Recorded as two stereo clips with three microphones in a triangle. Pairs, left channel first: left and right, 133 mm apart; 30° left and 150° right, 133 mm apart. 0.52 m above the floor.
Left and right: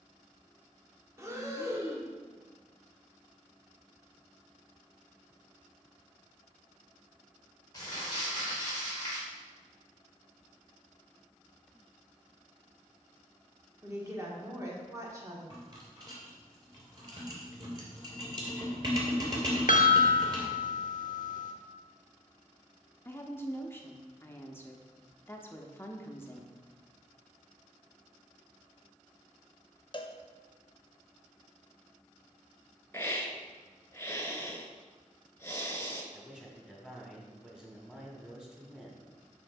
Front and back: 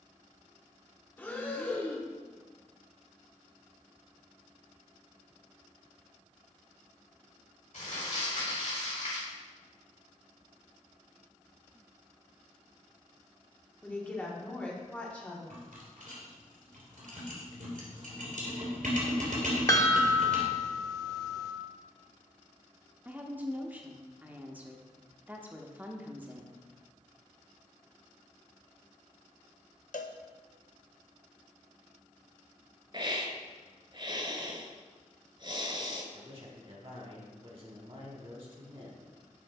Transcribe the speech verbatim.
When you get up north, watch Hubble. I haven't a notion, I answered. That's where the fun comes in. I wish I could divine what is in the mind of those two men.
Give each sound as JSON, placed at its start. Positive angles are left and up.
{"t": 1.2, "sound": "breathing", "azimuth_deg": -35, "distance_m": 1.0}
{"t": 7.7, "sound": "crumpling", "azimuth_deg": 30, "distance_m": 3.5}
{"t": 13.8, "sound": "a woman speaking", "azimuth_deg": -40, "distance_m": 1.5}
{"t": 15.5, "sound": "a rattle", "azimuth_deg": -150, "distance_m": 2.5}
{"t": 19.7, "sound": "a chime", "azimuth_deg": 90, "distance_m": 0.8}
{"t": 23.1, "sound": "a woman speaking", "azimuth_deg": 145, "distance_m": 0.7}
{"t": 29.9, "sound": "a cowbell", "azimuth_deg": 40, "distance_m": 0.6}
{"t": 32.9, "sound": "a hiss", "azimuth_deg": 165, "distance_m": 1.0}
{"t": 36.1, "sound": "a man speaking", "azimuth_deg": -175, "distance_m": 1.8}